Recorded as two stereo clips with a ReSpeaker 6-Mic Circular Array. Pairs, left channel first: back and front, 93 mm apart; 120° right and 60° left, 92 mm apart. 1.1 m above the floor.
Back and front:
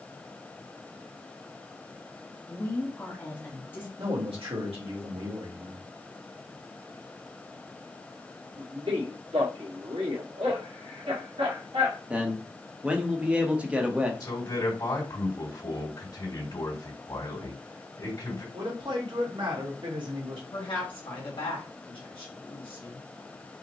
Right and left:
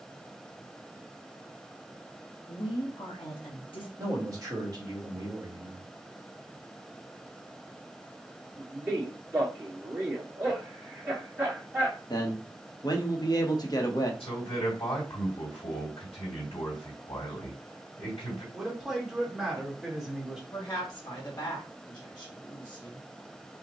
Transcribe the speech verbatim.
We are as a dis- No one was truer to you than we were. Deep fucking real. Then, when will we be able to get away? So that if I prove a fool, continued Dorothy quietly, it could be... What a plague do it matter if it is an English? Perhaps by the back.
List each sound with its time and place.
2.5 s a woman speaking: 115° right, 1.1 m
4.0 s a man speaking: 10° left, 1.8 m
8.6 s a man speaking: 10° right, 1.7 m
12.1 s a man speaking: 75° right, 0.9 m
14.2 s a man speaking: 130° right, 2.5 m
18.5 s a man speaking: 25° right, 1.4 m
20.5 s a woman speaking: 160° right, 2 m